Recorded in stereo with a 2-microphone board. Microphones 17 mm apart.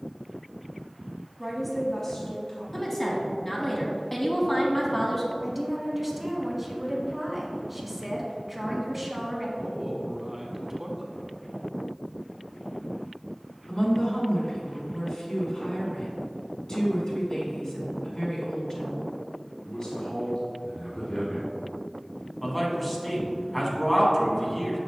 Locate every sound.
1.4 s a woman speaking: 10° right (ahead or behind), 1.1 m; by 2.6 s 45° left (ahead or behind), 1.5 m
2.7 s a woman speaking: 20° left (ahead or behind), 1.2 m
5.4 s a woman speaking: 5° right (ahead or behind), 1.3 m
9.6 s a man speaking: 25° right (ahead or behind), 1.1 m
13.7 s a woman speaking: 40° left (ahead or behind), 1.9 m
19.6 s a man speaking: 45° left (ahead or behind), 1.6 m
22.4 s a man speaking: 10° left (ahead or behind), 1.2 m